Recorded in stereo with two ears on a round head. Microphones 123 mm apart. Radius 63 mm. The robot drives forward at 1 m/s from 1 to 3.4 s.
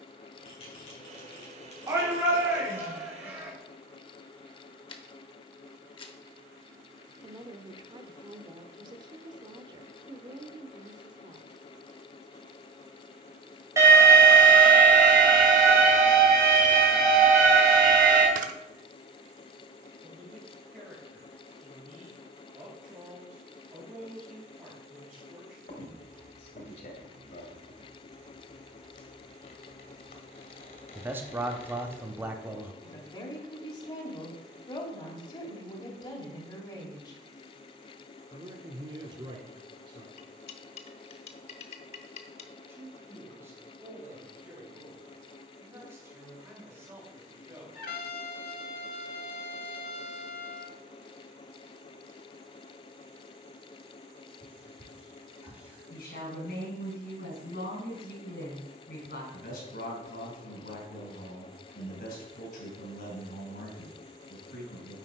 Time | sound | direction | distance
0.4 | a bell | 45° left (ahead or behind) | 4 m
1.9 | a shout | 25° right (ahead or behind) | 1.3 m
4.9 | a camera shutter | 40° left (ahead or behind) | 0.8 m
7.2 | a woman speaking | 30° right (ahead or behind) | 0.8 m
13.8 | an alarm | 25° right (ahead or behind) | 3 m
18.4 | a camera shutter | 60° right (ahead or behind) | 0.7 m
20.0 | a man speaking | 20° right (ahead or behind) | 3 m
25.7 | a squeak | 65° left (ahead or behind) | 1.7 m
30.9 | a man speaking | 15° right (ahead or behind) | 0.7 m
32.8 | a woman speaking | 35° left (ahead or behind) | 1.8 m
38.3 | a man speaking | 35° right (ahead or behind) | 1.4 m
40.2 | cutlery clinking | 50° left (ahead or behind) | 0.8 m
42.7 | a man speaking | 20° right (ahead or behind) | 3.5 m
47.8 | a trumpet | 70° left (ahead or behind) | 1.2 m
54.4 | whispering | 15° right (ahead or behind) | 3.5 m
55.9 | a woman speaking | 80° left | 4 m
59.3 | a man speaking | 75° left (ahead or behind) | 3.5 m